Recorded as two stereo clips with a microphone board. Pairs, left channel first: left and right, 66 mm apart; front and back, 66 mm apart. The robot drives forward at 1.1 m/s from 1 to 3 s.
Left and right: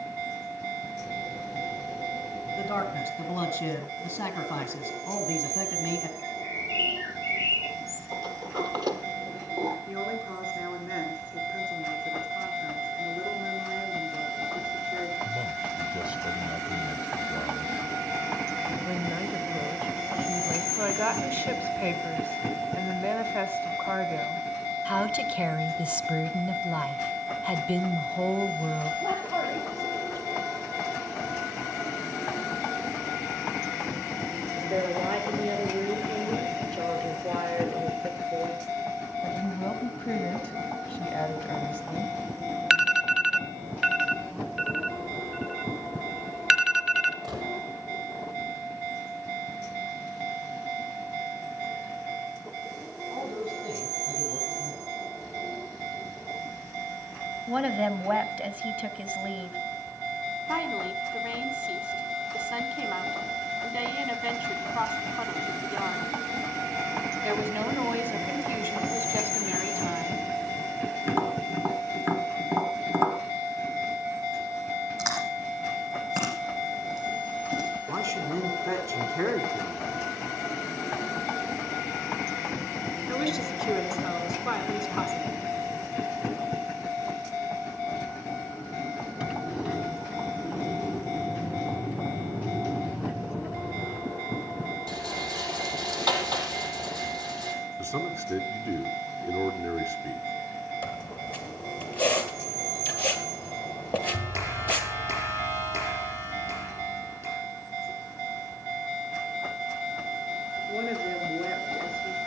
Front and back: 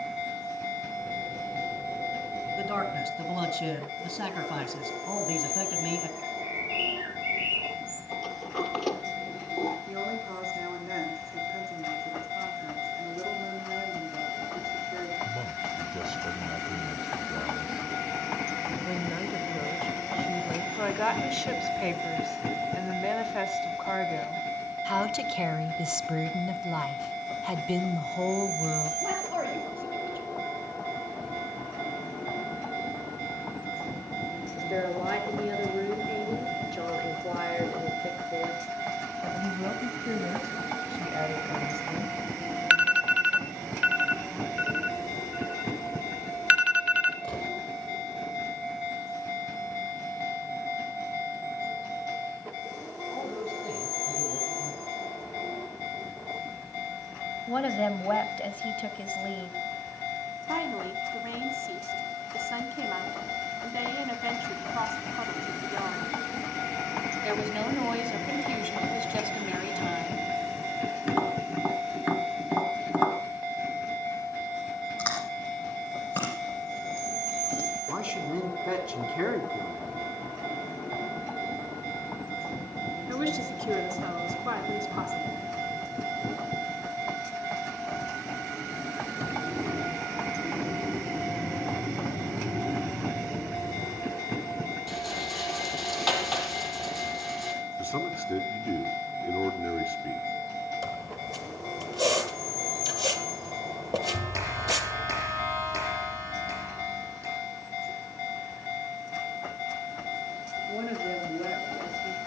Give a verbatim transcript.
The darkness, the bloodshed, the sacrifices, all these affected me. He only paused now and then to take pencil notes at his conference in a little memorandum book which he carried. Monk was just spreading out the ink to draw in. When night approached, he lay. So I got his ship's papers and the manifest of cargo. How to carry this burden of life had been the whole world. What party was it? Is there a light in the other room, Edie? Charles inquired in a thick voice. And he will be prudent, she added earnestly. One of them wept as he took his leave. Finally, the rain ceased, the sun came out, and Diana ventured across the puddles of the yard. There was no noise or confusion, it was just a merry time. Why should men fetch and carry for you? I wish to secure this fellow as quietly as possible. To some extent you do, in ordinary speak. One of them wept as he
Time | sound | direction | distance
2.5 | a man speaking | 140° left | 2.5 m
6.2 | a bird | 145° left | 7.5 m
8.1 | a sliding door | 85° right | 1.7 m
9.9 | a woman speaking | 155° right | 3.5 m
15.2 | a man speaking | 120° right | 1.0 m
18.9 | a woman speaking | 85° right | 1.0 m
20.7 | a woman speaking | 100° right | 1.3 m
24.9 | a woman speaking | 115° right | 0.9 m
29.0 | a man speaking | 120° right | 5.5 m
34.6 | a woman speaking | 90° right | 3 m
39.2 | a woman speaking | 150° left | 1.8 m
42.7 | an alarm | 155° right | 1.1 m
47.2 | a gunshot | 75° right | 3.5 m
53.1 | a man speaking | 65° right | 10 m
57.5 | a woman speaking | 50° right | 1.1 m
60.5 | a woman speaking | 150° right | 1.8 m
67.2 | a woman speaking | 120° right | 1.2 m
71.0 | tapping | 115° right | 1.4 m
75.0 | chewing | 65° right | 3.5 m
77.9 | a man speaking | 115° right | 1.9 m
83.1 | a woman speaking | 170° right | 2.5 m
89.2 | a sliding door | 160° right | 1.1 m
94.9 | a rattle | 95° right | 4.5 m
97.8 | a man speaking | 120° right | 2.5 m
100.8 | a squeak | 155° left | 1.8 m
104.0 | a clap | 140° right | 5 m
110.7 | a woman speaking | 155° right | 3.5 m